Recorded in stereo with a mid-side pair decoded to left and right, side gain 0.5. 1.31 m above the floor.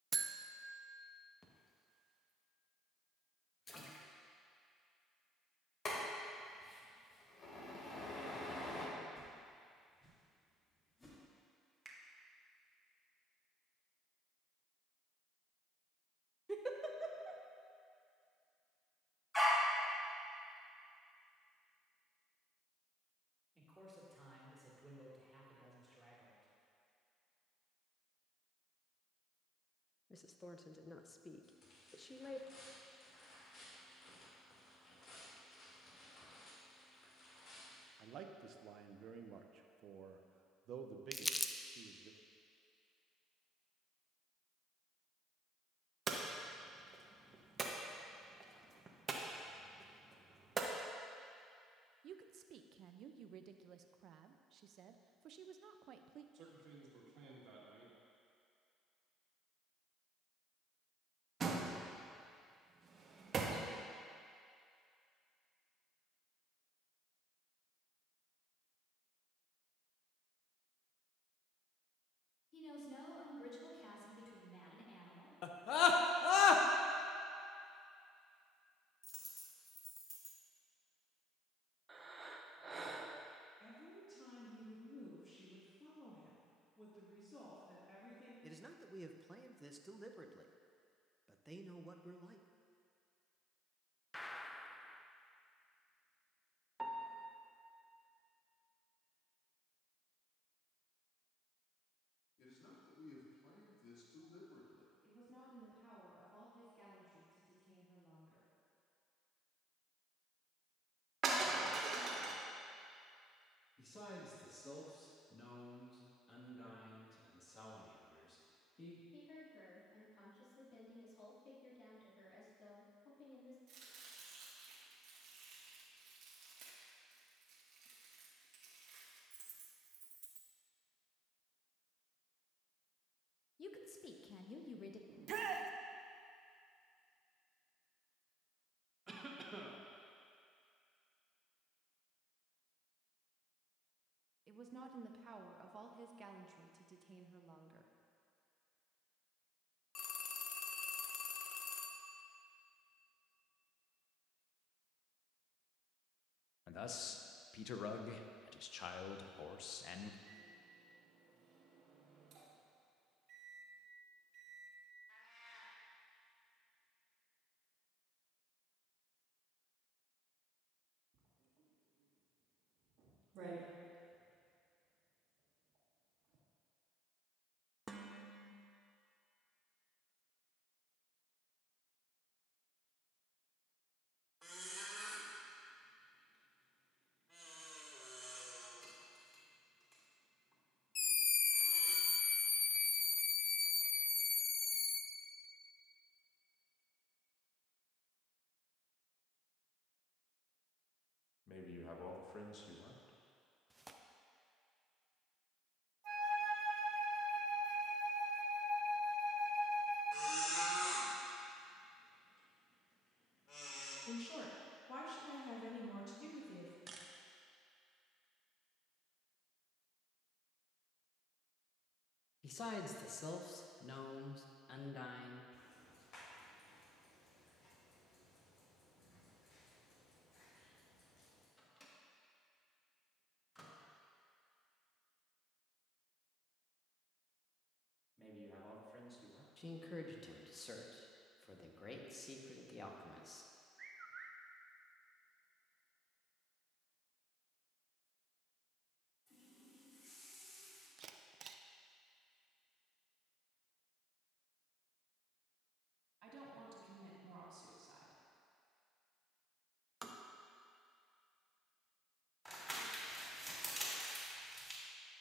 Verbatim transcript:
In course of time, this had dwindled to half a dozen stragglers. Missus Thornton did not speak, but she lay... I like this line very much, for though the biggest, she is the... You can speak, can you, you ridiculous crab, she said, for she was not quite pleased. Certain things were planned that night. He knows no unbridgeable chasm between man and animal. Ah! Ah! With the result that everything... It is not that we have planned this deliberately, but they know what we're like. It is not that we have planned this deliberately. It was not in the power of all his gallantry to detain her longer. Besides the sylphs, gnomes, undines, and salamanders, he... He heard her, unconsciously bending his whole figure down to her as though, hoping in this... You can speak, can you, you ridiculous... It was not in the power of all his gallantry to detain her longer. And thus, Peter Rugg and his child, horse, and... Right. Maybe you have all the friends you want. In short, why should I have any more to do with you? Besides the sylphs, gnomes, undine... Maybe you have all the friends you want. She encouraged him to search for the great secret of the alchemist. I don't want to commit moral suicide.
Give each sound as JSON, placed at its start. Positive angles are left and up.
{"t": 0.1, "sound": "a buzzer", "azimuth_deg": -30, "distance_m": 0.6}
{"t": 1.4, "sound": "a splash", "azimuth_deg": 25, "distance_m": 1.6}
{"t": 5.8, "sound": "boiling", "azimuth_deg": 50, "distance_m": 2.5}
{"t": 9.2, "sound": "a whoosh", "azimuth_deg": 25, "distance_m": 3.0}
{"t": 11.8, "sound": "a finger snap", "azimuth_deg": -25, "distance_m": 1.3}
{"t": 16.5, "sound": "a giggle", "azimuth_deg": -15, "distance_m": 0.9}
{"t": 19.3, "sound": "a dog barking", "azimuth_deg": 10, "distance_m": 3.0}
{"t": 23.6, "sound": "a man speaking", "azimuth_deg": -10, "distance_m": 2.5}
{"t": 30.1, "sound": "a woman speaking", "azimuth_deg": 20, "distance_m": 0.7}
{"t": 31.4, "sound": "tearing paper", "azimuth_deg": 55, "distance_m": 3.0}
{"t": 38.0, "sound": "a man speaking", "azimuth_deg": -60, "distance_m": 0.7}
{"t": 41.1, "sound": "crumpling", "azimuth_deg": 15, "distance_m": 0.5}
{"t": 46.1, "sound": "hammering", "azimuth_deg": -35, "distance_m": 1.2}
{"t": 52.0, "sound": "a woman speaking", "azimuth_deg": -65, "distance_m": 0.6}
{"t": 56.3, "sound": "a man speaking", "azimuth_deg": -65, "distance_m": 2.0}
{"t": 61.4, "sound": "a door slam", "azimuth_deg": -40, "distance_m": 1.1}
{"t": 72.5, "sound": "a woman speaking", "azimuth_deg": 45, "distance_m": 3.0}
{"t": 75.4, "sound": "a scream", "azimuth_deg": 65, "distance_m": 0.7}
{"t": 79.0, "sound": "a dropped coin", "azimuth_deg": 15, "distance_m": 1.9}
{"t": 81.9, "sound": "breathing", "azimuth_deg": -25, "distance_m": 0.8}
{"t": 83.6, "sound": "a woman speaking", "azimuth_deg": 30, "distance_m": 2.5}
{"t": 88.4, "sound": "a man speaking", "azimuth_deg": -10, "distance_m": 0.8}
{"t": 94.1, "sound": "a gunshot", "azimuth_deg": 10, "distance_m": 0.5}
{"t": 96.8, "sound": "a piano", "azimuth_deg": -5, "distance_m": 1.2}
{"t": 102.4, "sound": "a man speaking", "azimuth_deg": 70, "distance_m": 2.5}
{"t": 105.0, "sound": "a woman speaking", "azimuth_deg": -5, "distance_m": 3.0}
{"t": 111.2, "sound": "breaking glass", "azimuth_deg": -55, "distance_m": 1.9}
{"t": 113.8, "sound": "a man speaking", "azimuth_deg": 35, "distance_m": 2.0}
{"t": 119.1, "sound": "a woman speaking", "azimuth_deg": 65, "distance_m": 2.5}
{"t": 123.7, "sound": "chopping", "azimuth_deg": -70, "distance_m": 1.7}
{"t": 129.3, "sound": "a dropped coin", "azimuth_deg": -65, "distance_m": 2.0}
{"t": 133.6, "sound": "a woman speaking", "azimuth_deg": 40, "distance_m": 1.1}
{"t": 135.1, "sound": "a shout", "azimuth_deg": -65, "distance_m": 0.8}
{"t": 139.1, "sound": "a cough", "azimuth_deg": -30, "distance_m": 1.6}
{"t": 144.5, "sound": "a woman speaking", "azimuth_deg": -40, "distance_m": 1.0}
{"t": 149.9, "sound": "a phone ringing", "azimuth_deg": 50, "distance_m": 0.6}
{"t": 156.7, "sound": "a man speaking", "azimuth_deg": 65, "distance_m": 0.7}
{"t": 160.3, "sound": "a microwave", "azimuth_deg": -70, "distance_m": 1.8}
{"t": 165.1, "sound": "a cat meowing", "azimuth_deg": 30, "distance_m": 2.5}
{"t": 171.1, "sound": "writing", "azimuth_deg": -70, "distance_m": 1.9}
{"t": 177.9, "sound": "dishes clattering", "azimuth_deg": -15, "distance_m": 1.0}
{"t": 184.4, "sound": "a squeak", "azimuth_deg": 0, "distance_m": 3.0}
{"t": 190.9, "sound": "a scream", "azimuth_deg": 60, "distance_m": 1.1}
{"t": 201.5, "sound": "a man speaking", "azimuth_deg": 55, "distance_m": 1.4}
{"t": 203.7, "sound": "tearing paper", "azimuth_deg": -15, "distance_m": 0.7}
{"t": 206.0, "sound": "a flute", "azimuth_deg": -65, "distance_m": 2.0}
{"t": 210.1, "sound": "a squeak", "azimuth_deg": 60, "distance_m": 2.5}
{"t": 214.1, "sound": "a woman speaking", "azimuth_deg": 50, "distance_m": 1.8}
{"t": 216.9, "sound": "a camera shutter", "azimuth_deg": -30, "distance_m": 1.1}
{"t": 222.4, "sound": "a man speaking", "azimuth_deg": 50, "distance_m": 1.0}
{"t": 225.5, "sound": "ticking", "azimuth_deg": 65, "distance_m": 3.0}
{"t": 231.6, "sound": "a microwave", "azimuth_deg": 15, "distance_m": 1.8}
{"t": 238.2, "sound": "a man speaking", "azimuth_deg": 0, "distance_m": 2.5}
{"t": 239.6, "sound": "a man speaking", "azimuth_deg": 30, "distance_m": 1.4}
{"t": 243.8, "sound": "a bird", "azimuth_deg": -35, "distance_m": 0.9}
{"t": 249.3, "sound": "a running tap", "azimuth_deg": 35, "distance_m": 2.5}
{"t": 251.0, "sound": "a camera shutter", "azimuth_deg": -50, "distance_m": 0.5}
{"t": 256.2, "sound": "a woman speaking", "azimuth_deg": -70, "distance_m": 2.5}
{"t": 260.0, "sound": "tapping", "azimuth_deg": -20, "distance_m": 1.1}
{"t": 262.4, "sound": "crumpling", "azimuth_deg": 0, "distance_m": 3.0}